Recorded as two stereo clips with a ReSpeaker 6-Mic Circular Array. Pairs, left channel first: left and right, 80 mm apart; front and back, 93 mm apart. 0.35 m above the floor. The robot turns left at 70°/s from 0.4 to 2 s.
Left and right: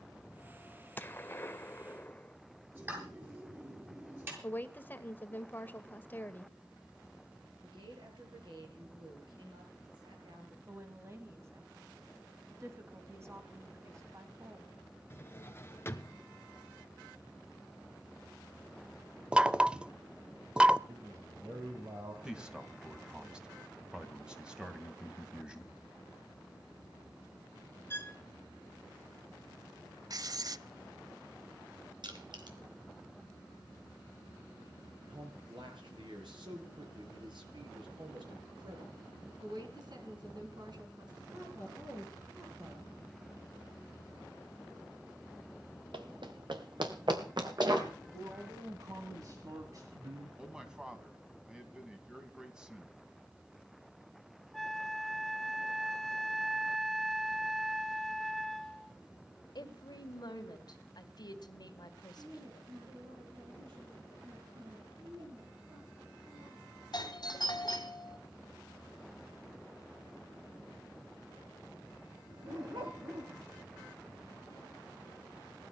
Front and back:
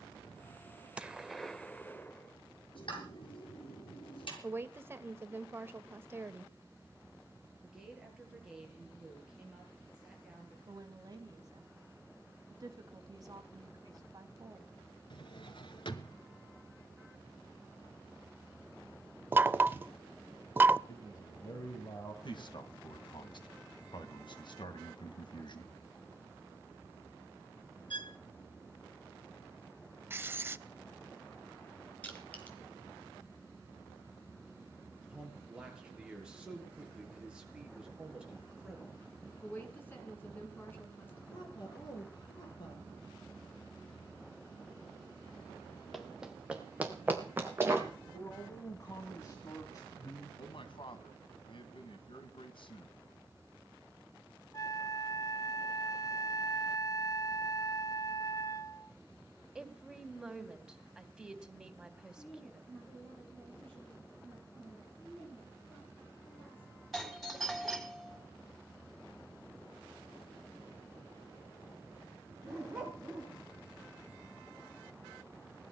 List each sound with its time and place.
1.0 s a gunshot: 115° left, 0.8 m; by 2.4 s 45° left, 0.8 m
2.8 s a pop: 25° right, 7 m
4.4 s a woman speaking: 135° left, 1.5 m
7.6 s a woman speaking: 100° right, 8 m
10.7 s a woman speaking: 140° right, 2.5 m
15.1 s a drawer: 30° left, 1.2 m
19.3 s knocking: 150° right, 0.5 m
20.9 s a man speaking: 45° right, 3 m
22.2 s a man speaking: 10° right, 2.5 m
27.9 s a violin: 30° left, 0.9 m
30.1 s writing: 115° right, 0.6 m
32.0 s crushing: 75° right, 3.5 m
35.1 s a man speaking: 100° right, 5.5 m
39.4 s a woman speaking: 70° right, 5 m
41.3 s a woman speaking: 40° right, 5.5 m
45.9 s running footsteps: 90° right, 2.5 m; by 47.9 s 115° right, 5 m
48.1 s a man speaking: 50° right, 2.5 m
50.4 s a man speaking: 10° right, 2.5 m
54.5 s a flute: 5° left, 0.9 m
59.5 s a woman speaking: 100° left, 2.5 m
62.2 s a woman speaking: 70° right, 6.5 m
66.9 s a doorbell: 90° left, 2.5 m
72.2 s a dog barking: 105° right, 7.5 m